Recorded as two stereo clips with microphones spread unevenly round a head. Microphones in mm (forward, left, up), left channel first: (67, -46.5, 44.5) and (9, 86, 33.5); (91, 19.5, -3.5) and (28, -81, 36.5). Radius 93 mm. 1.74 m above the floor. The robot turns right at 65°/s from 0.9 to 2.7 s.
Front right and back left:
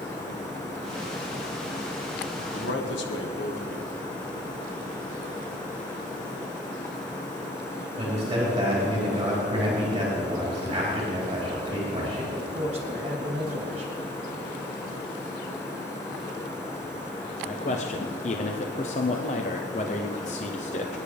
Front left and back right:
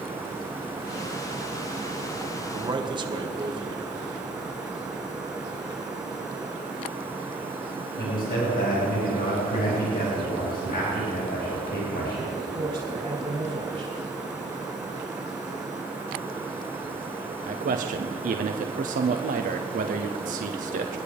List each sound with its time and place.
2.5 s a man speaking: 95° right, 1.7 m; by 3.9 s 80° right, 1.7 m
8.0 s a man speaking: 55° left, 5 m
12.3 s a man speaking: 175° left, 2.5 m
17.5 s a man speaking: 120° right, 0.6 m